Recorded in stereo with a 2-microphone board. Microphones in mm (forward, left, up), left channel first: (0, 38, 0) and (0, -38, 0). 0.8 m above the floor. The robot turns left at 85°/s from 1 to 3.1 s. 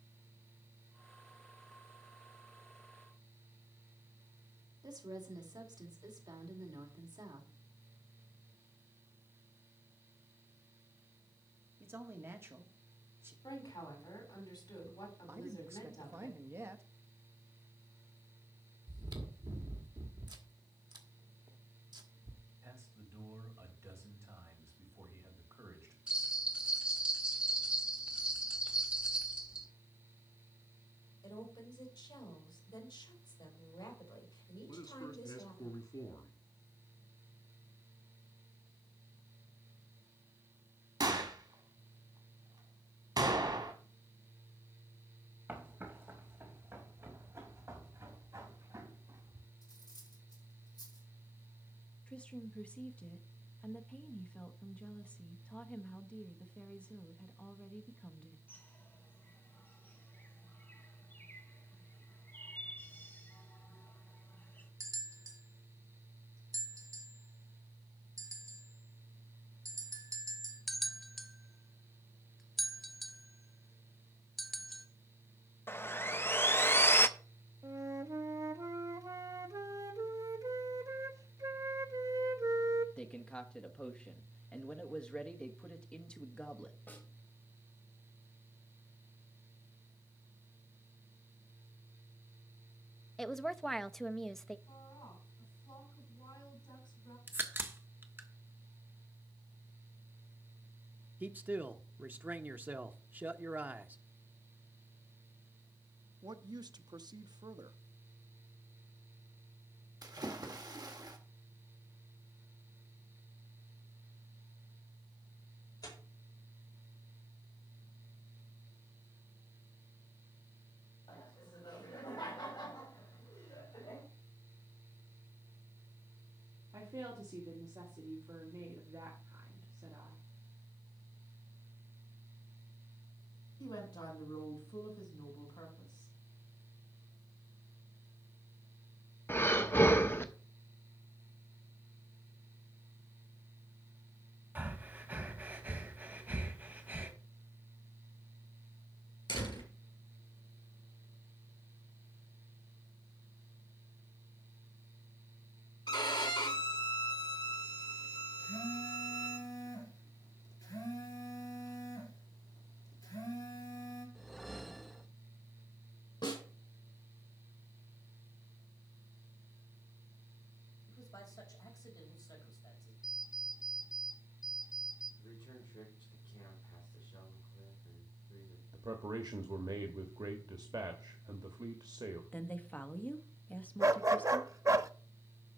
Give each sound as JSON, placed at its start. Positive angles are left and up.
{"t": 4.8, "sound": "a woman speaking", "side_deg": -65, "distance_m": 2.5}
{"t": 11.8, "sound": "a man speaking", "side_deg": -35, "distance_m": 1.6}
{"t": 13.4, "sound": "a woman speaking", "side_deg": 65, "distance_m": 6.0}
{"t": 15.3, "sound": "a man speaking", "side_deg": -35, "distance_m": 1.0}
{"t": 18.9, "sound": "chewing", "side_deg": -70, "distance_m": 1.8}
{"t": 22.6, "sound": "a man speaking", "side_deg": -40, "distance_m": 3.5}
{"t": 26.1, "sound": "a bell", "side_deg": -15, "distance_m": 3.0}
{"t": 31.2, "sound": "a woman speaking", "side_deg": 75, "distance_m": 3.5}
{"t": 34.7, "sound": "a man speaking", "side_deg": 60, "distance_m": 1.8}
{"t": 41.0, "sound": "a gunshot", "side_deg": -65, "distance_m": 2.0}
{"t": 45.5, "sound": "footsteps", "side_deg": -25, "distance_m": 3.5}
{"t": 49.6, "sound": "cutlery clinking", "side_deg": 65, "distance_m": 3.0}
{"t": 52.1, "sound": "a woman speaking", "side_deg": 15, "distance_m": 0.9}
{"t": 58.5, "sound": "a bird", "side_deg": 25, "distance_m": 1.6}
{"t": 64.8, "sound": "a bell", "side_deg": -50, "distance_m": 2.0}
{"t": 70.7, "sound": "a bell", "side_deg": 0, "distance_m": 1.0}
{"t": 75.7, "sound": "sawing", "side_deg": 30, "distance_m": 0.6}
{"t": 77.6, "sound": "a flute", "side_deg": -50, "distance_m": 0.7}
{"t": 83.0, "sound": "a man speaking", "side_deg": 10, "distance_m": 1.3}
{"t": 86.9, "sound": "a snare drum", "side_deg": 25, "distance_m": 2.5}
{"t": 93.2, "sound": "a woman speaking", "side_deg": 5, "distance_m": 0.5}
{"t": 94.7, "sound": "a woman speaking", "side_deg": 80, "distance_m": 6.0}
{"t": 97.3, "sound": "a crack", "side_deg": -30, "distance_m": 1.2}
{"t": 101.2, "sound": "a man speaking", "side_deg": -25, "distance_m": 0.6}
{"t": 106.2, "sound": "a woman speaking", "side_deg": -65, "distance_m": 0.7}
{"t": 110.0, "sound": "a splash", "side_deg": -60, "distance_m": 1.8}
{"t": 115.8, "sound": "tearing paper", "side_deg": 55, "distance_m": 4.5}
{"t": 121.1, "sound": "laughter", "side_deg": 75, "distance_m": 3.0}
{"t": 126.7, "sound": "a woman speaking", "side_deg": -50, "distance_m": 2.0}
{"t": 133.6, "sound": "a woman speaking", "side_deg": 75, "distance_m": 5.5}
{"t": 139.3, "sound": "breathing", "side_deg": 30, "distance_m": 0.8}
{"t": 144.6, "sound": "breathing", "side_deg": -25, "distance_m": 1.1}
{"t": 149.3, "sound": "a door slam", "side_deg": 85, "distance_m": 4.5}
{"t": 155.9, "sound": "a violin", "side_deg": 75, "distance_m": 1.3}
{"t": 158.4, "sound": "a phone buzzing", "side_deg": 60, "distance_m": 4.0}
{"t": 164.2, "sound": "a whoosh", "side_deg": 0, "distance_m": 0.6}
{"t": 166.2, "sound": "a snare drum", "side_deg": 75, "distance_m": 4.0}
{"t": 170.9, "sound": "a man speaking", "side_deg": 55, "distance_m": 4.5}
{"t": 173.0, "sound": "an alarm clock", "side_deg": 55, "distance_m": 5.0}
{"t": 175.2, "sound": "a man speaking", "side_deg": 75, "distance_m": 3.5}
{"t": 178.7, "sound": "a man speaking", "side_deg": -65, "distance_m": 1.1}
{"t": 182.3, "sound": "a woman speaking", "side_deg": 20, "distance_m": 0.9}
{"t": 183.8, "sound": "a dog barking", "side_deg": -45, "distance_m": 0.6}